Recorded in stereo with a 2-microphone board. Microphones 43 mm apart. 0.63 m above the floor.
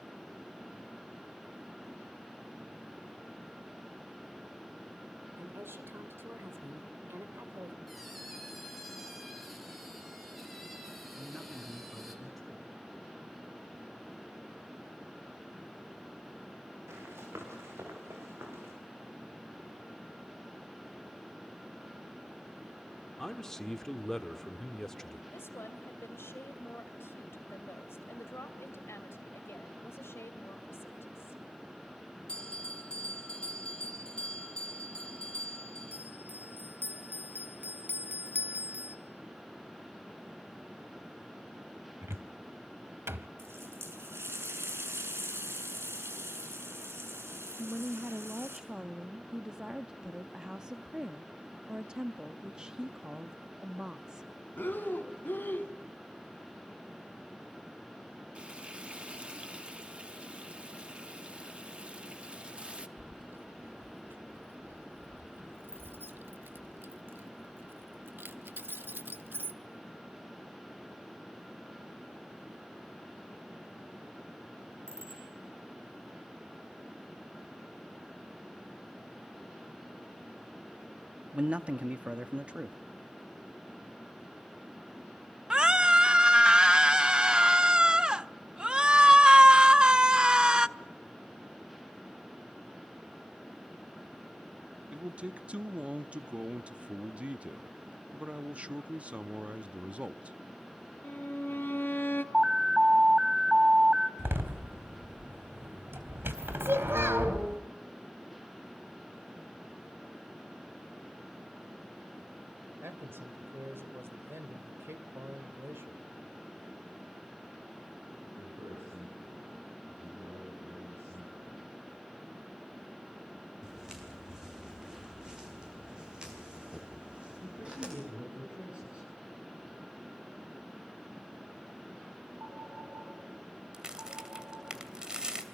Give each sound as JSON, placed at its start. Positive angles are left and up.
{"t": 5.4, "sound": "a woman speaking", "side_deg": -65, "distance_m": 2.5}
{"t": 7.9, "sound": "a squeak", "side_deg": 0, "distance_m": 4.5}
{"t": 11.2, "sound": "a man speaking", "side_deg": 0, "distance_m": 6.5}
{"t": 16.9, "sound": "running footsteps", "side_deg": -80, "distance_m": 9.0}
{"t": 23.2, "sound": "a man speaking", "side_deg": 10, "distance_m": 1.5}
{"t": 25.3, "sound": "a woman speaking", "side_deg": 70, "distance_m": 2.5}
{"t": 32.3, "sound": "a bell", "side_deg": 20, "distance_m": 6.5}
{"t": 35.9, "sound": "a bell", "side_deg": -45, "distance_m": 1.4}
{"t": 42.0, "sound": "a cupboard door", "side_deg": -75, "distance_m": 1.1}
{"t": 43.4, "sound": "a running tap", "side_deg": -70, "distance_m": 5.5}
{"t": 47.6, "sound": "a woman speaking", "side_deg": -20, "distance_m": 0.8}
{"t": 54.6, "sound": "breathing", "side_deg": 50, "distance_m": 2.5}
{"t": 58.4, "sound": "frying", "side_deg": -25, "distance_m": 0.8}
{"t": 63.0, "sound": "keys jangling", "side_deg": -55, "distance_m": 1.2}
{"t": 74.9, "sound": "a bicycle bell", "side_deg": -70, "distance_m": 6.0}
{"t": 81.3, "sound": "a man speaking", "side_deg": -30, "distance_m": 0.6}
{"t": 85.5, "sound": "a scream", "side_deg": -20, "distance_m": 0.5}
{"t": 94.9, "sound": "a man speaking", "side_deg": -30, "distance_m": 0.6}
{"t": 101.0, "sound": "a violin", "side_deg": 55, "distance_m": 1.4}
{"t": 102.3, "sound": "an alarm", "side_deg": -10, "distance_m": 1.0}
{"t": 104.2, "sound": "a door slam", "side_deg": -60, "distance_m": 3.0}
{"t": 106.6, "sound": "a child speaking", "side_deg": -65, "distance_m": 2.5}
{"t": 112.8, "sound": "a man speaking", "side_deg": -70, "distance_m": 2.5}
{"t": 118.4, "sound": "a man speaking", "side_deg": -80, "distance_m": 8.0}
{"t": 123.6, "sound": "footsteps", "side_deg": -10, "distance_m": 8.5}
{"t": 127.4, "sound": "a man speaking", "side_deg": -25, "distance_m": 7.5}
{"t": 132.4, "sound": "a phone ringing", "side_deg": -75, "distance_m": 4.5}
{"t": 133.7, "sound": "a crack", "side_deg": -20, "distance_m": 3.0}